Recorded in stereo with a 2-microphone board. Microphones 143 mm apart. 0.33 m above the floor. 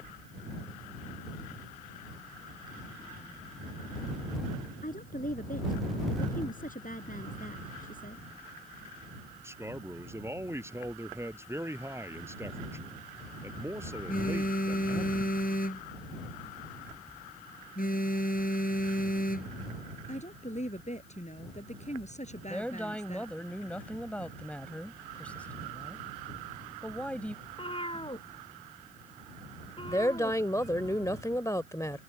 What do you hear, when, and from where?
4.8 s a woman speaking: 65° left (ahead or behind)
9.4 s a man speaking: 15° right (ahead or behind)
14.1 s a phone buzzing: 70° left (ahead or behind)
20.1 s a woman speaking: 50° left (ahead or behind)
22.5 s a woman speaking: 10° left (ahead or behind)
27.4 s a cat meowing: 35° left (ahead or behind)
29.9 s a woman speaking: 20° left (ahead or behind)